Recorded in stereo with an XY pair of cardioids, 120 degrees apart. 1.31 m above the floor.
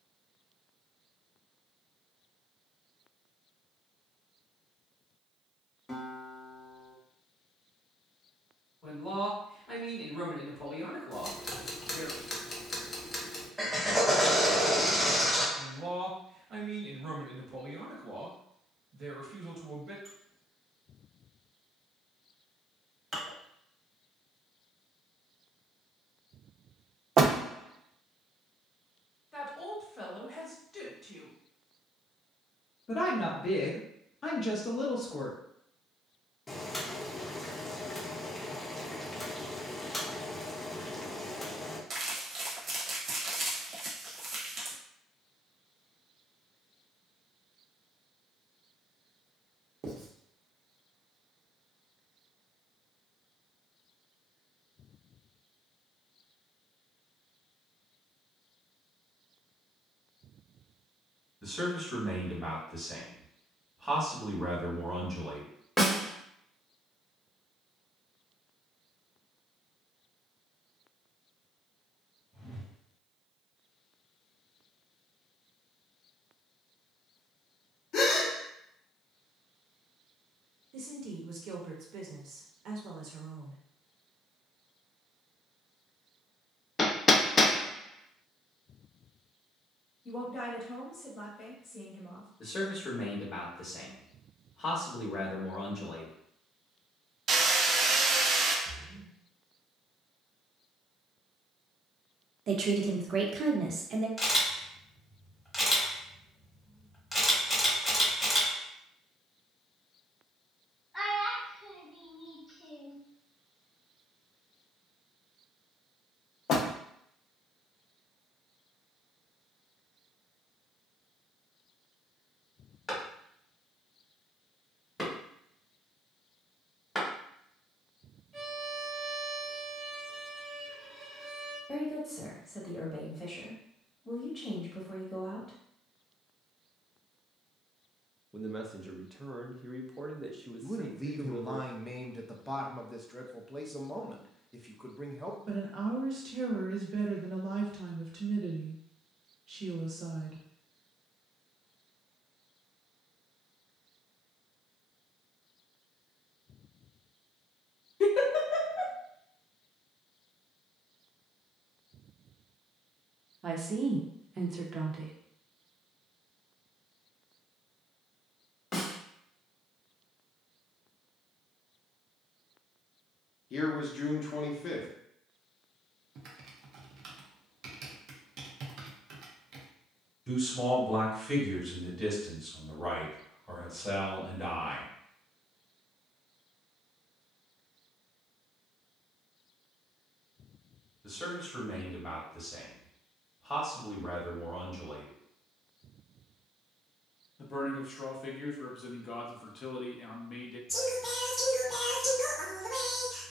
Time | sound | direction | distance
5.9 | a guitar | 20° left | 0.9 m
8.8 | a man speaking | 20° left | 1.3 m
11.1 | ticking | 35° left | 0.6 m
13.6 | a drill | straight ahead | 0.8 m
15.6 | a man speaking | 50° right | 0.9 m
20.1 | dishes clattering | 30° right | 1.0 m
27.2 | a door slam | 45° right | 0.7 m
29.3 | a woman speaking | 20° left | 1.2 m
32.9 | a woman speaking | 35° left | 0.7 m
36.5 | boiling | 20° left | 0.6 m
41.9 | crumpling | 40° right | 0.9 m
49.8 | writing | 55° right | 0.8 m
61.4 | a man speaking | 5° left | 1.3 m
65.8 | a snare drum | 5° left | 1.1 m
72.3 | a whoosh | 5° left | 1.3 m
77.9 | a gasp | 65° left | 0.7 m
80.7 | a woman speaking | 65° right | 0.9 m
86.8 | hammering | 30° left | 0.6 m
90.0 | a woman speaking | 30° left | 1.1 m
92.4 | a man speaking | 45° left | 0.9 m
97.3 | hammering | 50° right | 0.5 m
98.7 | a splash | 35° right | 0.7 m
102.5 | a woman speaking | 50° right | 0.7 m
104.2 | a camera shutter | 10° left | 1.3 m
110.9 | a child speaking | 5° left | 1.4 m
116.5 | a door slam | 60° left | 0.6 m
122.9 | a clap | 15° left | 1.3 m
128.3 | a violin | 5° left | 1.2 m
131.7 | a woman speaking | 10° left | 1.3 m
138.3 | a man speaking | 10° right | 0.5 m
140.6 | a man speaking | 5° left | 0.5 m
145.5 | a woman speaking | 50° right | 0.9 m
158.0 | a giggle | 55° left | 0.8 m
163.4 | a woman speaking | 40° right | 0.7 m
168.7 | a snare drum | 25° left | 1.2 m
173.5 | a man speaking | 50° left | 0.8 m
176.2 | typing on a keyboard | 65° right | 0.6 m
180.3 | a man speaking | 15° left | 1.3 m
191.0 | a man speaking | 10° left | 1.3 m
197.4 | a man speaking | 40° left | 0.7 m
200.7 | singing | 5° left | 1.1 m